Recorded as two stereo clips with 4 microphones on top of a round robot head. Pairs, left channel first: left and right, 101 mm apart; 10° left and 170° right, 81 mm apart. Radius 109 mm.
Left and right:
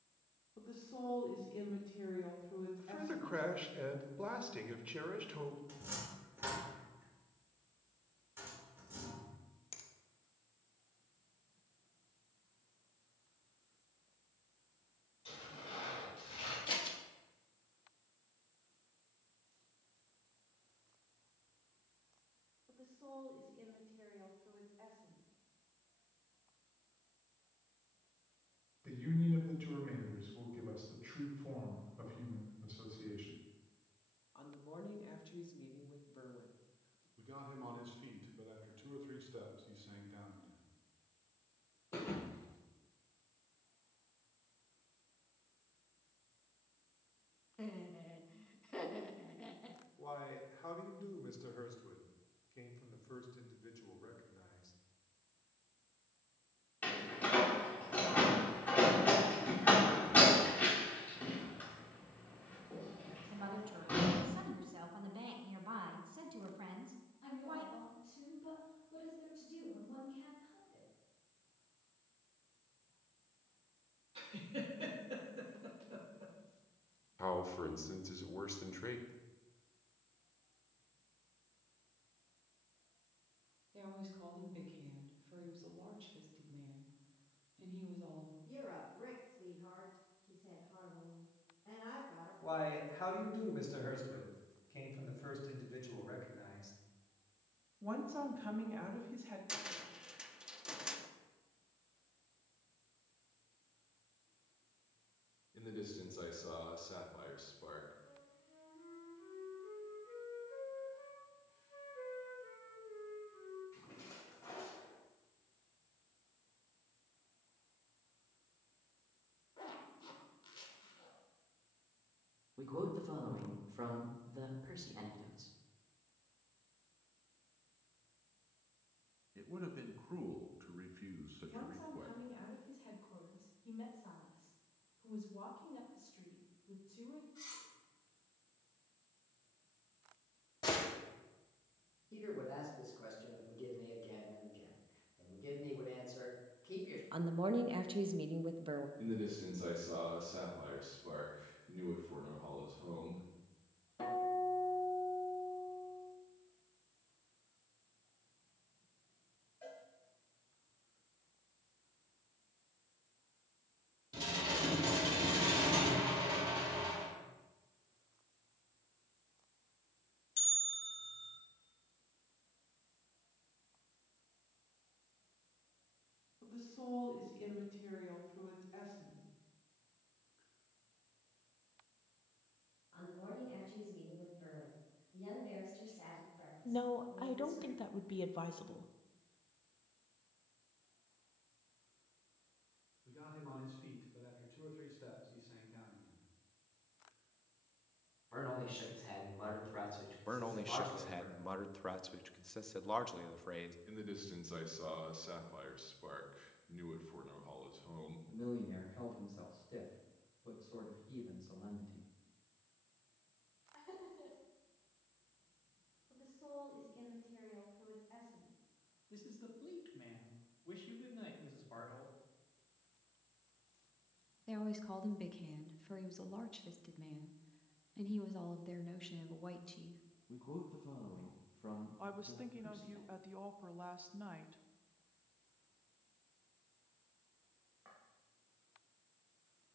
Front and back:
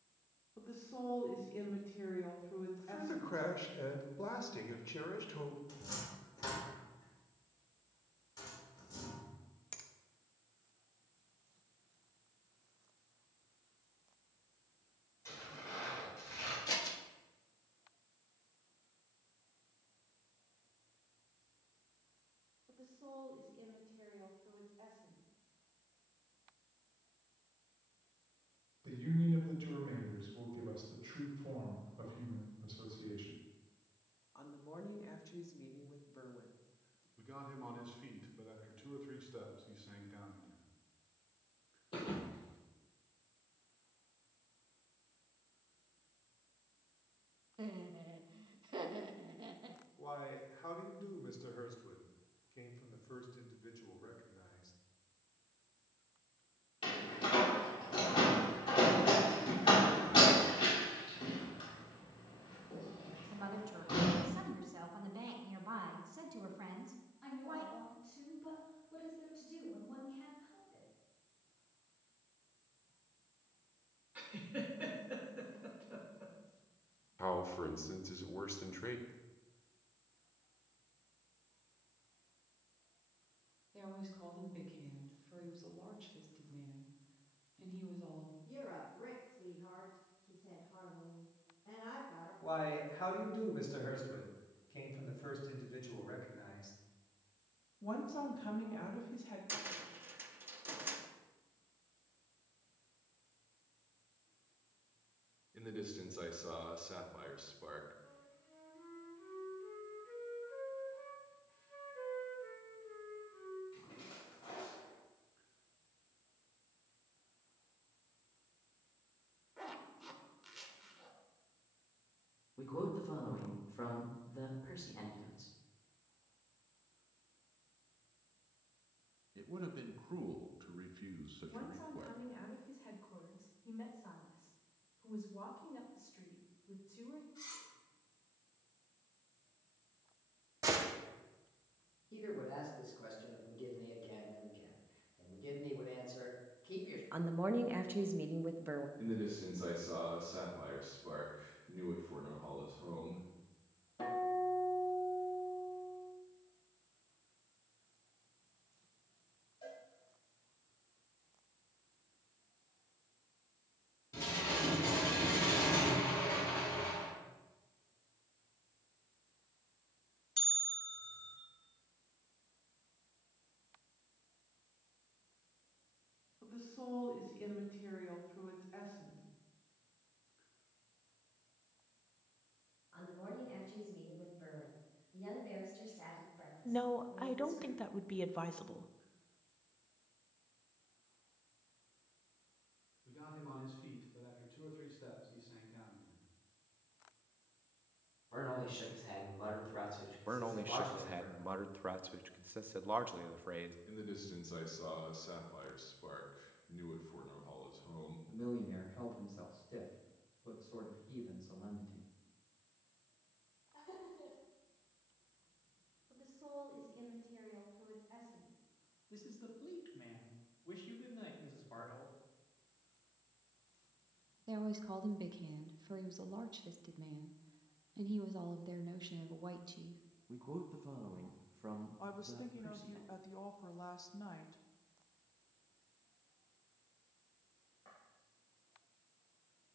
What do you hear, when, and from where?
0.6 s a woman speaking: 65° left, 1.2 m
2.8 s a man speaking: 20° right, 1.3 m
5.7 s a cupboard door: 25° right, 2 m
9.7 s a finger snap: 85° left, 0.9 m
15.2 s tearing paper: 60° left, 4.5 m
16.7 s scissors: 50° left, 1.3 m
22.7 s a woman speaking: 160° right, 2.5 m
28.8 s a man speaking: 165° right, 3.5 m
34.4 s a woman speaking: 55° left, 1.3 m
37.2 s a man speaking: 90° right, 1.5 m
41.9 s a thud: 25° left, 1.6 m
47.6 s laughter: 170° left, 0.9 m
50.0 s a man speaking: 40° left, 1.5 m
56.8 s a door slam: 15° left, 2.5 m
63.3 s a woman speaking: 130° right, 1.1 m
67.2 s a woman speaking: 90° left, 4 m
74.2 s a giggle: 100° right, 1.6 m
77.2 s a man speaking: 45° left, 1.1 m
83.7 s a woman speaking: 85° right, 1.9 m
88.5 s a woman speaking: 30° left, 4.5 m
92.4 s a man speaking: 35° left, 3 m
97.8 s a woman speaking: 25° right, 1.5 m
99.5 s a cupboard door: 165° right, 0.7 m
105.5 s a man speaking: 115° left, 1.4 m
108.0 s a flute: 75° left, 2 m
113.7 s a splash: 30° left, 2.0 m
119.6 s a zipper: 100° left, 1.3 m
122.6 s a man speaking: 40° right, 1.7 m
129.3 s a man speaking: 155° right, 0.8 m
131.5 s a woman speaking: 60° left, 3.5 m
137.3 s cutlery clinking: 40° left, 3 m
140.6 s a gunshot: 145° left, 0.6 m
142.1 s a man speaking: 35° left, 3.5 m
147.1 s a woman speaking: 110° right, 0.7 m
149.0 s a man speaking: 105° right, 1.8 m
154.0 s a guitar: 40° left, 1.8 m
159.6 s a cowbell: 15° left, 3.5 m
164.1 s dishes clattering: 45° right, 2.5 m
170.4 s a bell: 90° left, 0.7 m
176.4 s a woman speaking: 75° left, 1.9 m
182.9 s a woman speaking: 65° left, 3.5 m
186.7 s a woman speaking: 85° left, 0.7 m
193.1 s a man speaking: 30° left, 3 m
198.3 s a man speaking: 15° left, 4 m
200.3 s a man speaking: 165° left, 0.6 m
203.8 s a man speaking: 15° right, 1.2 m
208.3 s a man speaking: 45° left, 4 m
213.7 s laughter: 10° left, 3.5 m
216.1 s a woman speaking: 150° left, 2.5 m
219.1 s a man speaking: 45° left, 1.7 m
224.5 s a woman speaking: 170° left, 0.8 m
230.3 s a man speaking: 130° left, 0.7 m
232.0 s a woman speaking: 20° right, 0.7 m
237.8 s footsteps: 25° right, 3 m